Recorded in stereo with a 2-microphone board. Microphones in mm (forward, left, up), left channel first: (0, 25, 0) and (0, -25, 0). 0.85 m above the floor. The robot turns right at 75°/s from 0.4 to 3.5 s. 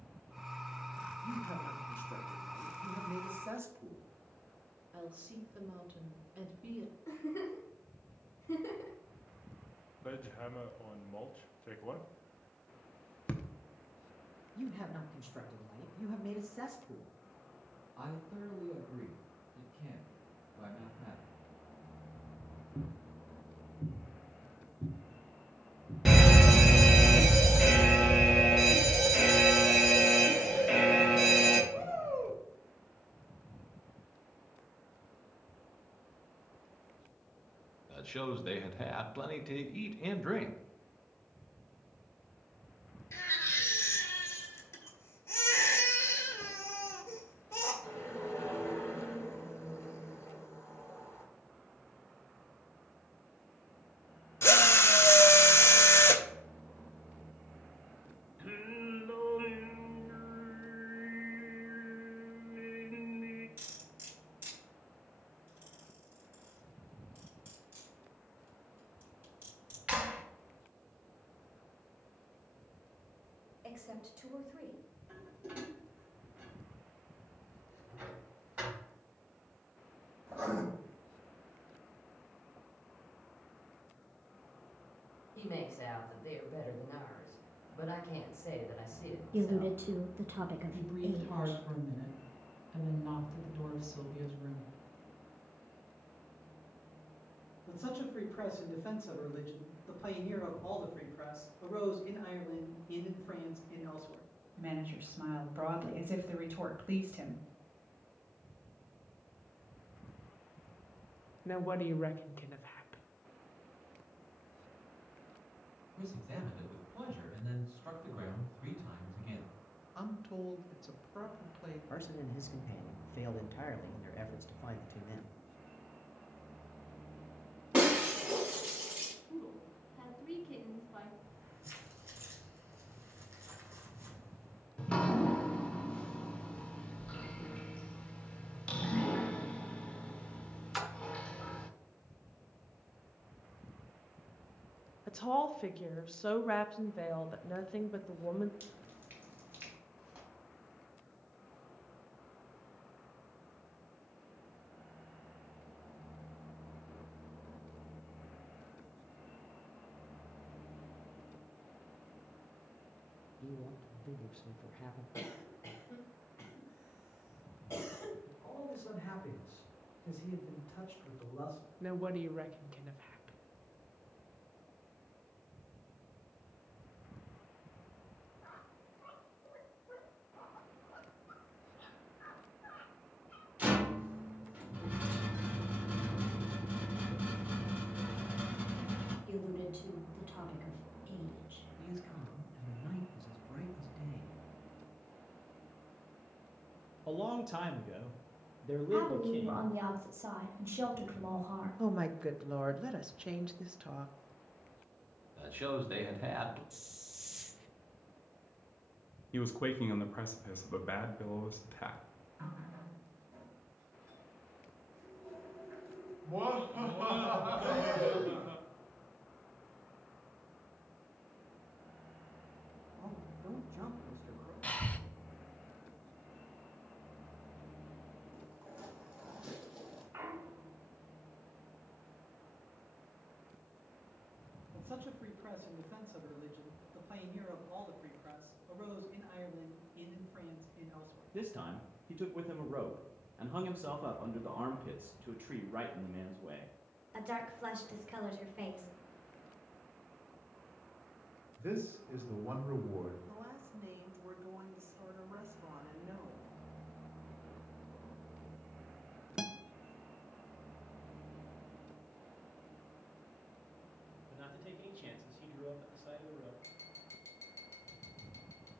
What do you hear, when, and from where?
1.2 s a man speaking: 70° left, 1.4 m; by 4.1 s 120° right, 1.4 m
4.9 s a woman speaking: 25° right (ahead or behind), 1.6 m
7.1 s a giggle: 65° left (ahead or behind), 2.5 m
10.1 s hammering: 30° left (ahead or behind), 0.7 m
14.6 s a man speaking: 5° right (ahead or behind), 1.1 m
18.0 s a man speaking: 15° right (ahead or behind), 1.3 m
22.1 s footsteps: 55° right (ahead or behind), 1.5 m; by 27.1 s 35° right (ahead or behind), 4 m
26.1 s a fire alarm: 5° right (ahead or behind), 1.6 m
31.7 s a shout: 55° right (ahead or behind), 2.5 m
37.9 s a man speaking: 10° left (ahead or behind), 0.9 m
43.1 s a baby crying: 70° left (ahead or behind), 1.4 m
47.8 s a whoosh: 65° left (ahead or behind), 3.5 m
54.4 s a drill: 60° left (ahead or behind), 0.6 m
58.4 s singing: 30° right (ahead or behind), 0.8 m
63.6 s cutlery clinking: 40° right (ahead or behind), 3 m
69.9 s a clap: 25° right (ahead or behind), 1.4 m
73.6 s a woman speaking: 20° right (ahead or behind), 3.5 m
75.1 s dishes clattering: 30° right (ahead or behind), 3.5 m
80.3 s writing: 50° right (ahead or behind), 3.5 m
85.3 s a woman speaking: 65° left (ahead or behind), 2.5 m
89.3 s a woman speaking: 55° right (ahead or behind), 0.5 m
90.7 s a woman speaking: 15° right (ahead or behind), 3.5 m
97.7 s a man speaking: 60° left (ahead or behind), 2 m
104.6 s a woman speaking: 40° right (ahead or behind), 1.3 m
111.5 s a woman speaking: 45° left (ahead or behind), 0.6 m
116.0 s a man speaking: 35° right (ahead or behind), 4 m
120.0 s a woman speaking: centre (ahead or behind), 1.3 m
121.9 s a man speaking: 60° left (ahead or behind), 0.8 m
127.7 s breaking glass: 25° right (ahead or behind), 3.5 m
129.3 s a woman speaking: 10° left (ahead or behind), 2 m
131.2 s keys jangling: 65° right (ahead or behind), 3 m
134.8 s dripping: 20° left (ahead or behind), 0.7 m
140.7 s a splash: centre (ahead or behind), 1.1 m
145.1 s a woman speaking: 15° left (ahead or behind), 0.6 m
148.6 s dripping: 45° right (ahead or behind), 1.8 m
150.0 s tearing paper: 25° right (ahead or behind), 3.5 m
163.4 s a man speaking: 20° left (ahead or behind), 0.7 m
165.1 s a cough: 65° left (ahead or behind), 2.5 m
168.2 s a man speaking: 35° left (ahead or behind), 3 m
171.8 s a woman speaking: 25° right (ahead or behind), 0.6 m
178.4 s a squeak: 30° left (ahead or behind), 1.5 m
183.6 s a rattle: 30° right (ahead or behind), 1.6 m
189.3 s a woman speaking: 35° right (ahead or behind), 2 m
191.8 s a man speaking: centre (ahead or behind), 0.9 m
197.1 s a man speaking: 10° right (ahead or behind), 0.6 m
198.9 s a woman speaking: 60° right (ahead or behind), 1.3 m
201.8 s a woman speaking: 20° right (ahead or behind), 0.6 m
205.4 s a man speaking: 35° right (ahead or behind), 1.4 m
206.7 s a hiss: 10° right (ahead or behind), 0.6 m
209.3 s a man speaking: 45° left (ahead or behind), 0.7 m
212.4 s a running tap: 60° right (ahead or behind), 4 m
216.2 s laughter: 40° right (ahead or behind), 1.2 m
217.6 s breathing: 35° left (ahead or behind), 1.6 m
223.0 s a man speaking: 65° right (ahead or behind), 1.1 m
224.6 s breathing: 30° left (ahead or behind), 0.6 m
228.3 s footsteps: 25° right (ahead or behind), 3 m; by 230.0 s 5° right (ahead or behind), 1.7 m
230.1 s a clunk: 60° right (ahead or behind), 0.6 m
234.7 s a man speaking: 45° right (ahead or behind), 1.6 m
241.3 s a man speaking: 35° right (ahead or behind), 0.8 m
247.1 s a woman speaking: 25° right (ahead or behind), 2.5 m
251.6 s a man speaking: 50° right (ahead or behind), 1.4 m
253.3 s a woman speaking: 60° right (ahead or behind), 1.2 m
259.4 s a guitar: 15° right (ahead or behind), 0.5 m
264.3 s a man speaking: 25° right (ahead or behind), 2.0 m
266.6 s tapping: 80° left, 1.3 m